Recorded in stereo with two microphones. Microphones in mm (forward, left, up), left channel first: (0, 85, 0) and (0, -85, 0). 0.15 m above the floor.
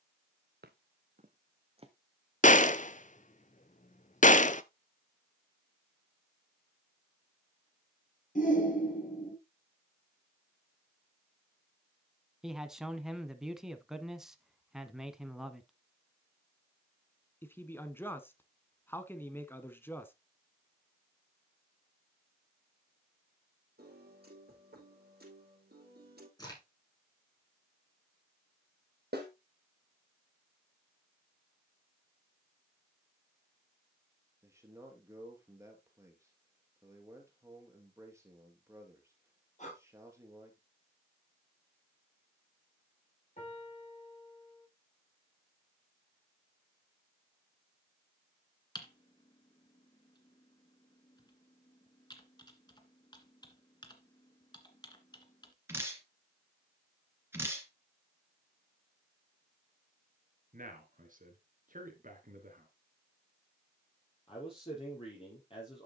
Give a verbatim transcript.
He had shown him the beauty of goodness and made him love it. If he be unjust, how can he make others just? They should not go from that place till they went home embracing like brothers, and shouting like Now, I said, carry it back into the house. I was sitting reading, as is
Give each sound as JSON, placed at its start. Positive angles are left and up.
{"t": 0.6, "sound": "footsteps", "side_deg": -75, "distance_m": 1.0}
{"t": 2.4, "sound": "a gunshot", "side_deg": 50, "distance_m": 0.6}
{"t": 8.3, "sound": "a shout", "side_deg": 50, "distance_m": 4.5}
{"t": 12.4, "sound": "a man speaking", "side_deg": -5, "distance_m": 1.1}
{"t": 17.4, "sound": "a man speaking", "side_deg": 10, "distance_m": 1.2}
{"t": 23.8, "sound": "a piano", "side_deg": -65, "distance_m": 5.0}
{"t": 26.4, "sound": "a crack", "side_deg": 25, "distance_m": 6.5}
{"t": 29.1, "sound": "a snare drum", "side_deg": -75, "distance_m": 4.0}
{"t": 34.4, "sound": "a man speaking", "side_deg": -15, "distance_m": 3.0}
{"t": 39.6, "sound": "breathing", "side_deg": 45, "distance_m": 3.0}
{"t": 43.4, "sound": "a piano", "side_deg": 50, "distance_m": 5.0}
{"t": 48.8, "sound": "typing on a keyboard", "side_deg": 25, "distance_m": 2.0}
{"t": 55.7, "sound": "dripping", "side_deg": -15, "distance_m": 2.5}
{"t": 60.5, "sound": "a man speaking", "side_deg": -50, "distance_m": 2.5}
{"t": 64.3, "sound": "a man speaking", "side_deg": 30, "distance_m": 4.5}